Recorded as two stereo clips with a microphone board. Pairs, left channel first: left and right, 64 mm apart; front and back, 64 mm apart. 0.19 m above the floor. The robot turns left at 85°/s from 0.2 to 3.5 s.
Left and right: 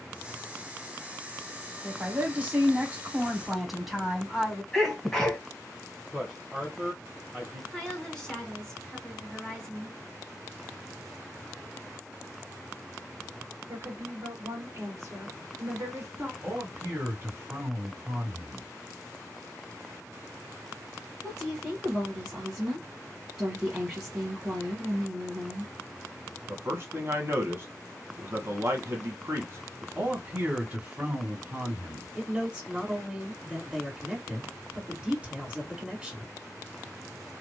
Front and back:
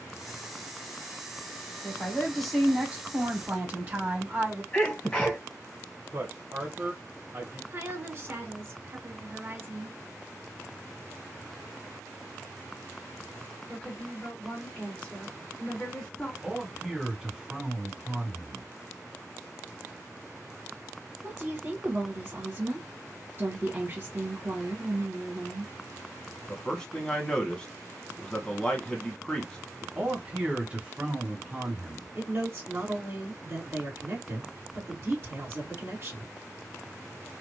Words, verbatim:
If I live to see next corn planting time, I will... But, Arthur, I... Piles of shadows cover the horizon. There could be but one answer, and the very thought all appear to frown upon him. What do you think of all this, Ozma? Dorothy anxiously inquired when they were alone. The first thing I noticed was that the light had decreased. All appear to frown upon him. It notes not only that they are connected, but the details of the connection.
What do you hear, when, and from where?
1.8 s a woman speaking: 35° right, 1.3 m; by 4.6 s 175° right, 1.3 m
4.7 s a sneeze: 25° left, 1.3 m
6.1 s a woman speaking: 170° right, 1.3 m
7.7 s a woman speaking: 170° left, 1.8 m
13.7 s a woman speaking: 65° right, 2 m
16.4 s a man speaking: 105° right, 1.9 m
21.2 s a woman speaking: 165° right, 1.5 m
26.5 s a man speaking: 75° right, 1.2 m
29.9 s a man speaking: 135° right, 1.4 m
32.1 s a man speaking: 160° right, 2 m